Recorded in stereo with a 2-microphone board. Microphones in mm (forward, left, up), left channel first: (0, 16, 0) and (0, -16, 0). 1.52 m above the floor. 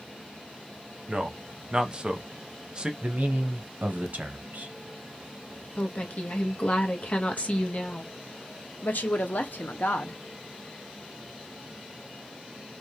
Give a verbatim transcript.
No, not so. See? The meaning of the terms. Oh, Becky, I am glad I cannot see you now. But she would have left him a god.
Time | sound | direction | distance
1.1 | a man speaking | 35° right (ahead or behind) | 0.6 m
3.0 | a man speaking | 65° right (ahead or behind) | 0.9 m
5.8 | a woman speaking | 50° left (ahead or behind) | 0.8 m
8.8 | a woman speaking | 75° left (ahead or behind) | 0.7 m